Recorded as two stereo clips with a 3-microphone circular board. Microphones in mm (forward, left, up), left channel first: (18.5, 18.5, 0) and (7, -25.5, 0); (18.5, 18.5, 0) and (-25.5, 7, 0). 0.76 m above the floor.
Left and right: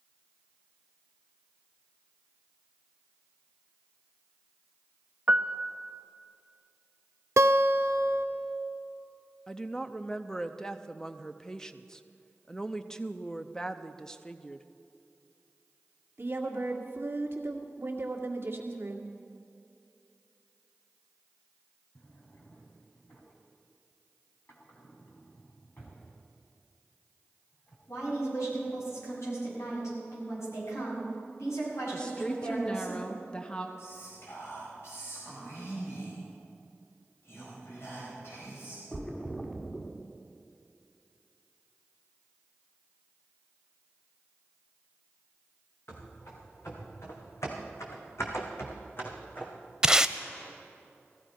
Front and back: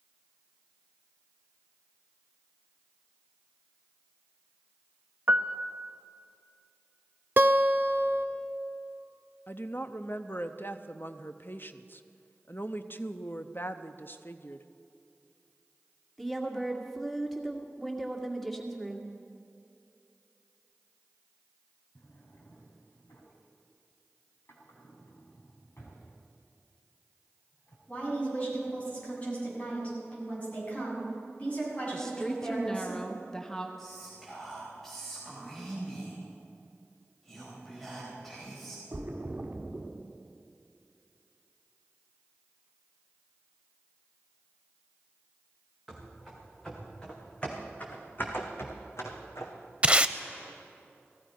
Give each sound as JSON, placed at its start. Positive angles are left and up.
{"t": 5.3, "sound": "a piano", "azimuth_deg": -145, "distance_m": 0.5}
{"t": 7.4, "sound": "a guitar", "azimuth_deg": -120, "distance_m": 1.0}
{"t": 9.5, "sound": "a woman speaking", "azimuth_deg": 5, "distance_m": 0.7}
{"t": 16.2, "sound": "a woman speaking", "azimuth_deg": -70, "distance_m": 2.0}
{"t": 21.9, "sound": "a drawer", "azimuth_deg": 35, "distance_m": 3.5}
{"t": 27.9, "sound": "a woman speaking", "azimuth_deg": 75, "distance_m": 7.5}
{"t": 31.9, "sound": "a woman speaking", "azimuth_deg": 65, "distance_m": 0.9}
{"t": 33.8, "sound": "whispering", "azimuth_deg": 100, "distance_m": 4.5}
{"t": 38.9, "sound": "a splash", "azimuth_deg": 150, "distance_m": 1.8}
{"t": 45.9, "sound": "running footsteps", "azimuth_deg": 105, "distance_m": 4.0}
{"t": 49.8, "sound": "tape being pulled", "azimuth_deg": -160, "distance_m": 0.6}